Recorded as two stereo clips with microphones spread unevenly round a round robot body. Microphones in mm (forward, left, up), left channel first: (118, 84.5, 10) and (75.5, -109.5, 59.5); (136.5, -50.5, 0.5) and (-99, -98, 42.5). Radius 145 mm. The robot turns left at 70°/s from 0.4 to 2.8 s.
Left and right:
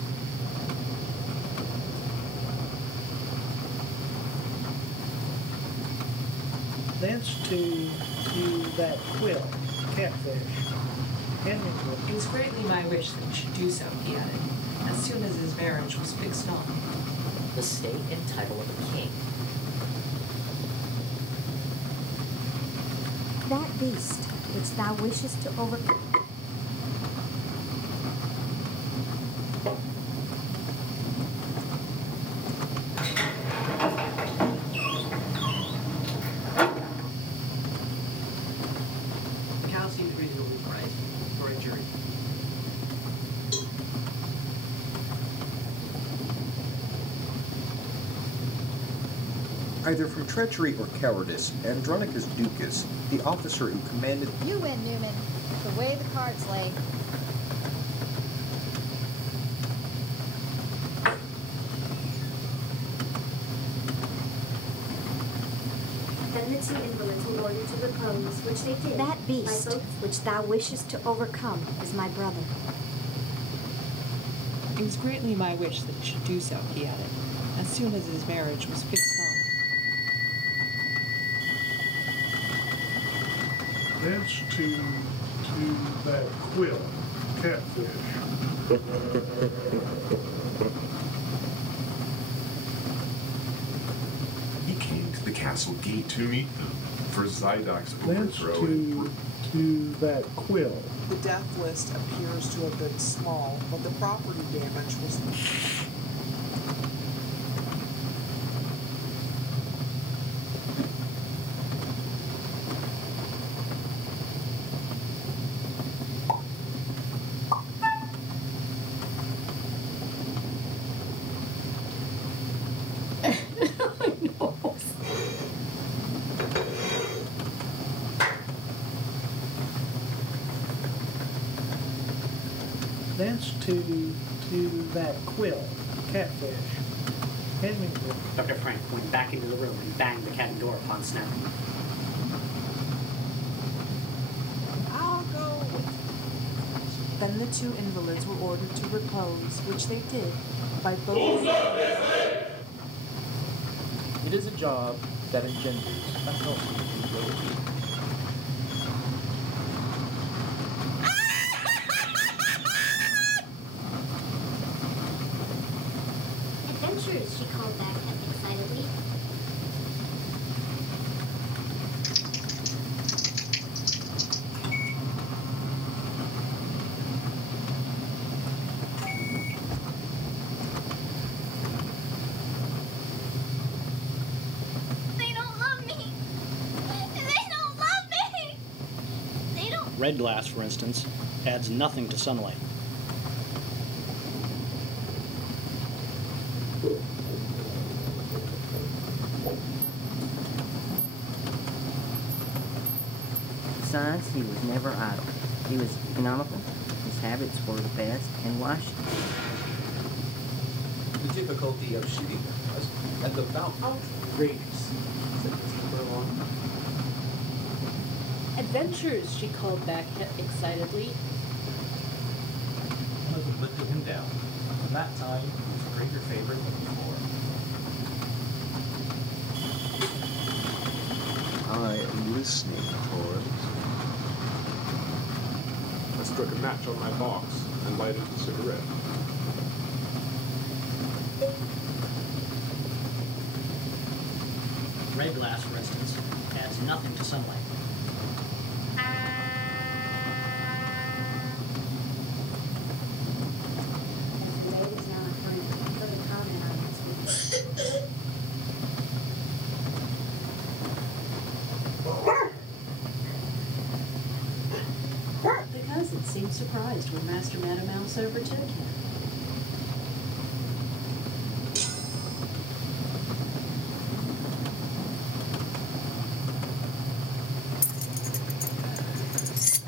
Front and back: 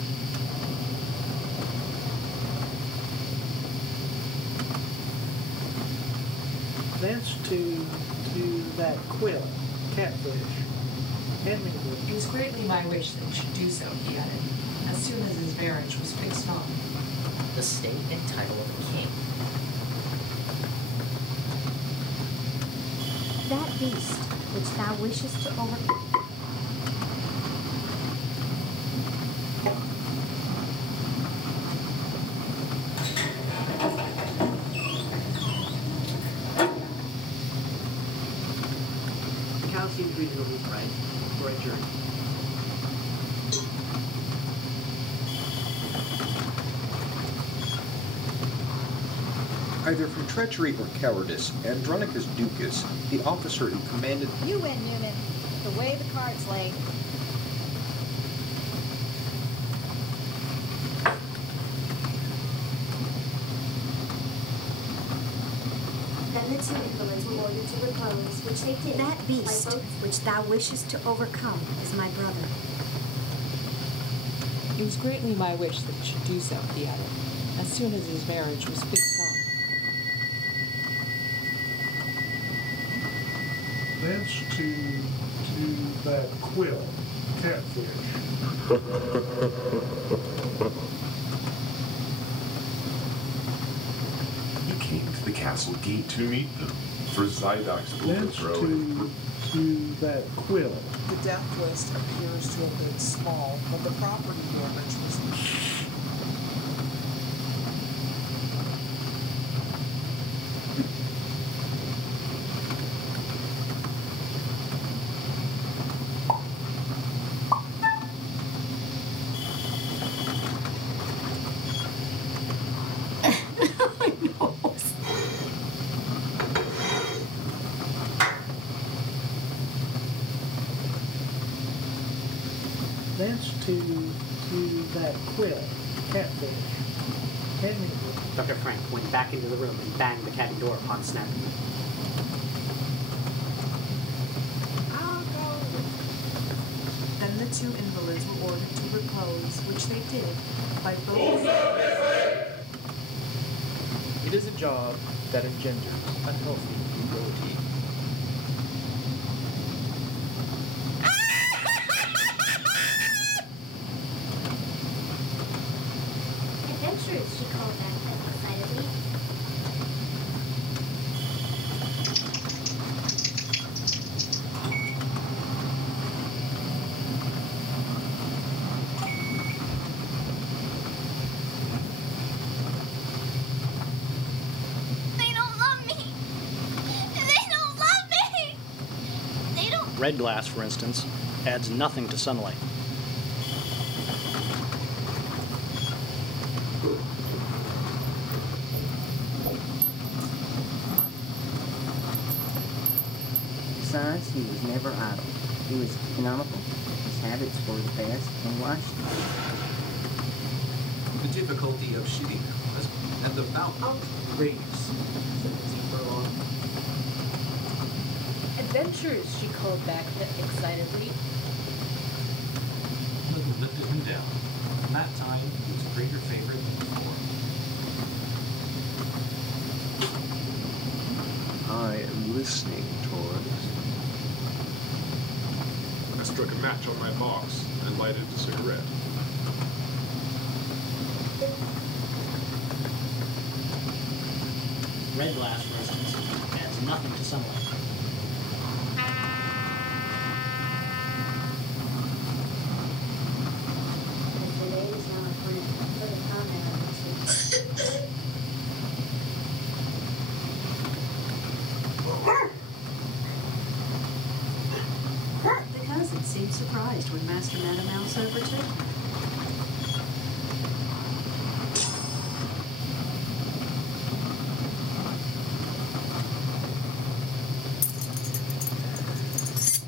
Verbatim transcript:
Thence to use that quill, catfish. It was greatly my wish that we should do so, he added, as soon as his marriage was fixed on. The state and title of a king. That beast which thou wishest to overcome. Seems reasonable price for a journey. Either from treachery or cowardice, Andronicus Ducas, the officer who commanded... You win, Newman. The way the cards lay. Then the two invalids were ordered to repose, which they did. That beast, which thou wishest to overcome, is my brother. It was greatly my wish that it should do so, he added, as soon as his marriage was fixed on. Thence to, to that quill, catfish. He came to the castle gate to meet them for Zidoc's overthrow. To, to that quill. The death list appears to have been small, but the property damage was... Thence to to that quill, catfish. Hemingway. Doctor Frank went back into the room and banged the cabin door upon snapping. I'll go. Then the two invalids were ordered to repose, which they did by both. It is a job that engenders a healthy humility. She called back excitedly. They don't love me. They don't love me. They don't. Red glass, for instance, adds nothing to sunlight. Besides, he was never idle. He was economical, his habits were the best, and watched. The difficulty of shooting them was at the bout raiders, said Mister Furlong. Adventures, she called back excitedly. Livy lifted him down. From that time, he was a greater favorite than before. I am listening, Torres. I struck a match on my box and lighted a cigarette. Red glass, for instance, adds nothing to sunlight. Seemed surprised when Master Mattermouse overtook him.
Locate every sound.
7.0 s a man speaking: 100° left, 1.9 m
12.1 s a woman speaking: 55° left, 4.5 m
17.6 s a man speaking: 135° left, 2 m
23.5 s a woman speaking: 70° left, 0.8 m
25.9 s frying: 50° left, 4.5 m
29.7 s tapping: 170° left, 1.7 m
33.0 s a sliding door: 25° left, 0.9 m
39.6 s a man speaking: 80° left, 5 m
43.5 s a cowbell: 55° left, 2.5 m
49.8 s a man speaking: 75° left, 1.2 m
54.4 s a woman speaking: 20° right, 0.8 m
61.0 s a door slam: 105° left, 2.5 m
66.3 s a woman speaking: 120° left, 3.5 m
68.9 s a woman speaking: 160° left, 1.1 m
74.8 s a woman speaking: 40° right, 1.0 m
79.0 s a bell: 155° left, 3 m
84.0 s a man speaking: 75° left, 5 m
88.4 s laughter: 65° right, 0.8 m
94.7 s a man speaking: 100° left, 2.5 m
98.0 s a man speaking: 45° left, 1.1 m
101.1 s a woman speaking: 45° left, 1.9 m
105.3 s a hiss: 60° left, 2 m
110.8 s a whoosh: 70° left, 1.8 m
116.3 s a pop: 95° left, 3 m
117.8 s a flute: 10° left, 0.7 m
123.2 s a giggle: 165° left, 1.3 m
125.0 s dishes clattering: 140° left, 4 m
128.2 s a clap: 135° left, 3 m
133.2 s a man speaking: 120° left, 1.1 m
138.4 s a man speaking: 110° left, 2 m
144.9 s a woman speaking: 50° left, 1.5 m
147.2 s a woman speaking: 20° left, 1.7 m
151.1 s a shout: 45° left, 2 m
154.2 s a woman speaking: 30° right, 1.4 m
161.0 s laughter: 120° right, 0.8 m
166.7 s a woman speaking: 80° left, 5 m
172.0 s typing on a keyboard: 80° left, 5 m
174.5 s a microwave: 100° left, 4.5 m
179.7 s breathing: 165° left, 2 m
185.2 s crying: 165° left, 0.5 m
190.0 s a man speaking: 55° right, 0.7 m
196.8 s scissors: 160° left, 1.1 m
199.8 s a rattle: 155° left, 0.6 m
203.8 s a man speaking: 50° left, 0.7 m
209.0 s a gunshot: 105° left, 3 m
211.2 s a man speaking: 150° left, 1.9 m
213.8 s a woman speaking: 130° left, 2 m
218.6 s a woman speaking: 45° left, 2 m
223.2 s a man speaking: 135° left, 4 m
230.0 s a snare drum: 80° left, 4.5 m
231.7 s a man speaking: 85° left, 0.7 m
236.2 s a man speaking: 145° left, 1.1 m
241.4 s a cowbell: 135° left, 1.4 m
245.1 s a man speaking: 75° left, 4 m
249.0 s a trumpet: 35° left, 3 m
254.4 s a woman speaking: 125° left, 2 m
257.3 s a baby crying: 145° left, 3.5 m
262.1 s a dog barking: 135° left, 3.5 m
265.7 s a woman speaking: 150° left, 2.5 m
271.8 s a chime: 60° right, 1.2 m
277.8 s keys jangling: 40° left, 1.0 m